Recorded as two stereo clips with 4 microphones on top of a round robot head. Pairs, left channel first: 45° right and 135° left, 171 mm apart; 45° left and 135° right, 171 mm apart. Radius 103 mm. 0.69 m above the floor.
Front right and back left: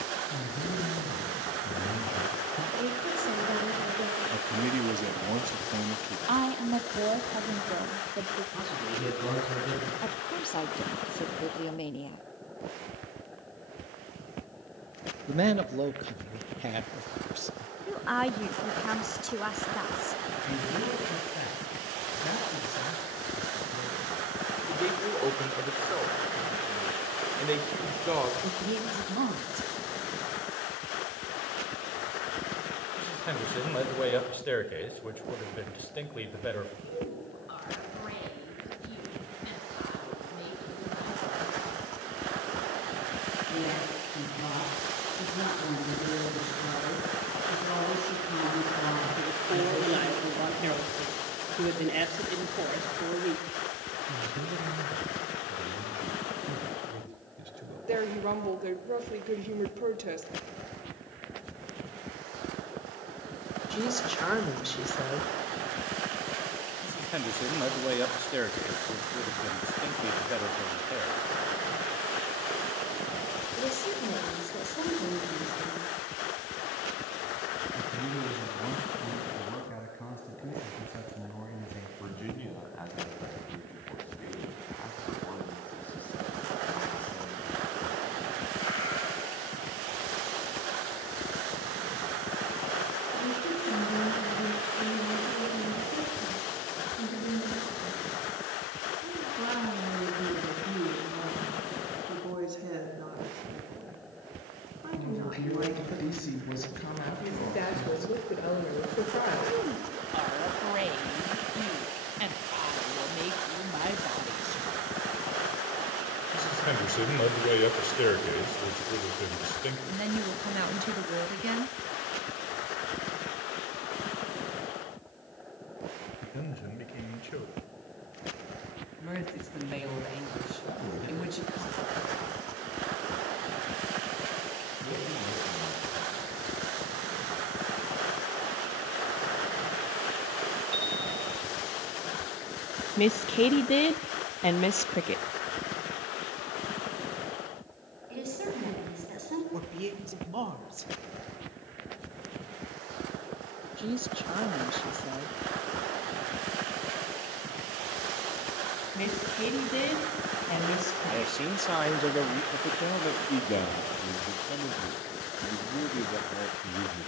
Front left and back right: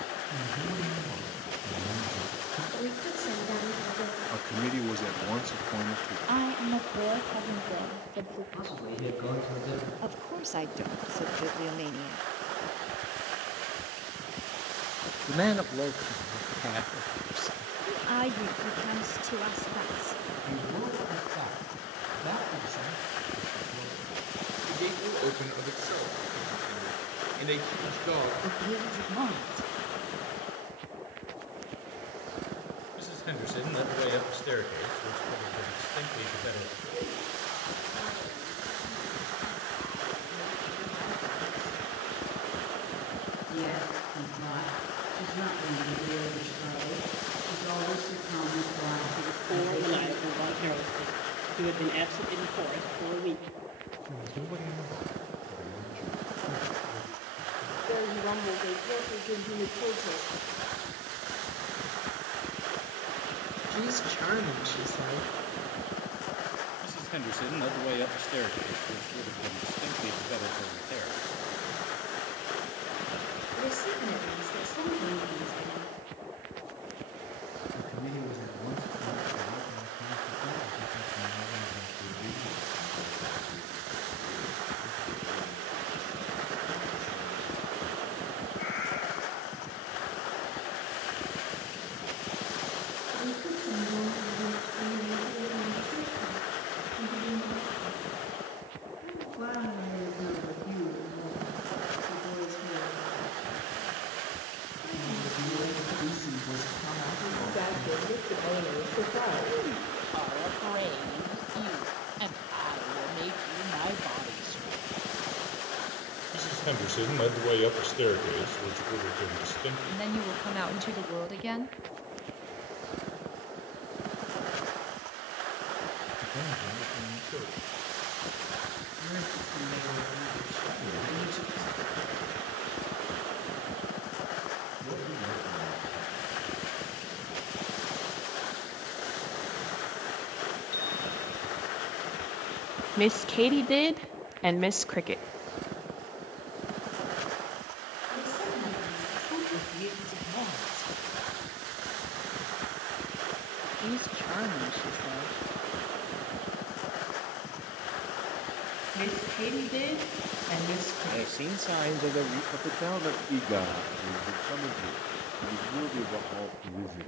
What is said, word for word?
A committee was at once appointed to... I am of your cousin Joe, said Bibliomaniac. Of course I don't, said Bibliomaniac. The man of Locum looked back at Percy. Who are you who comes to us thus? You will just that. That is exactly, said Locum. The gate will open of itself, he continued, and a huge dog... With wings of moans. Missus Henderson led the way up a staircase, which would have been distinctly the better... Yes, he thought. She's not one to deal with a struggle. She's always so calm and quiet. It was four when I was on Harold Street. You had been absent in the forest for a week. There was nobody in the hall but a young Jew, who, however, was too late. There he rumbled a gruffly good-humored protest. She's charming, she said. Missus Henderson led the way up a staircase, which would have been distinctly the better for her character. It is certain, at least, that some human beings do not. A committee was at once appointed to work out a constitution for such an organization. Virginia has a better reason for its being. After ordinances established by Act seventeen twenty-three. But we could send down to the village for men to organize a search party and to bring the doctor. While I was not with you at home, you boys heard about Miss Wickham. I am well, not if you liked Lucy was to come after all. Missus Dashwood looked at Eleanor with surprise. You are a brave youth, and I will make you my body servant. Missus Henderson led the way up a staircase, which would have been distinct. And then you will come out into the world again? Dungeon became choked. Mirth is the male anguish, in which it is... You'll be working on your painting then. Miss Katydid and Miss Cricket. It is certain, at least, that some... With wings of moths. She's charming, she said. Miss Katydid and Miss Cricket. I have seen signs of the... Re but the town of Iga is of some importance. It is worthy of a halt to visit.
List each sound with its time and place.
0.3 s a man speaking: 30° right, 6 m; by 2.6 s 70° right, 5 m
2.7 s a woman speaking: 95° left, 3 m
4.3 s a man speaking: 130° left, 1.3 m
6.3 s a woman speaking: 175° right, 1.8 m
8.5 s a man speaking: 50° left, 9 m
10.0 s a woman speaking: 100° right, 0.9 m
15.3 s a man speaking: 135° left, 1.3 m
17.9 s a woman speaking: 135° right, 0.9 m
20.4 s a man speaking: 80° right, 5 m
24.7 s a man speaking: 145° right, 2.5 m
28.4 s a man speaking: 160° left, 1.5 m
33.0 s a man speaking: 35° left, 3 m
36.8 s a woman speaking: 30° right, 8.5 m
43.5 s a woman speaking: 10° left, 8.5 m
49.2 s a man speaking: straight behind, 2.5 m
54.1 s a man speaking: 140° left, 3 m
57.9 s a woman speaking: 95° left, 2.5 m
63.7 s a woman speaking: 135° right, 3 m
66.8 s a man speaking: 60° left, 1.5 m
73.6 s a woman speaking: 10° left, 4 m
77.7 s a man speaking: 35° left, 4.5 m
82.0 s a man speaking: 35° left, 6.5 m
88.6 s a cat meowing: 25° left, 7.5 m
93.1 s a woman speaking: 75° right, 9.5 m
99.0 s a woman speaking: 70° left, 7 m
105.0 s a woman speaking: 10° right, 6 m
107.2 s a woman speaking: 10° right, 3 m
109.5 s a woman speaking: 170° left, 0.9 m
116.3 s a man speaking: 10° right, 3 m
119.9 s a woman speaking: 135° left, 1.6 m
126.2 s a man speaking: 70° right, 2 m
129.0 s a man speaking: 135° right, 4 m
130.7 s a man speaking: 100° right, 6 m
134.8 s a man speaking: 80° right, 5 m
140.7 s a chime: 75° left, 3 m
143.0 s a woman speaking: 50° right, 0.8 m
148.1 s a woman speaking: 105° left, 5.5 m
149.5 s a man speaking: 85° left, 2 m
153.8 s a woman speaking: 150° left, 0.9 m
158.9 s a woman speaking: 5° left, 4.5 m
161.1 s a man speaking: 130° right, 1.0 m
162.5 s a man speaking: 65° right, 1.5 m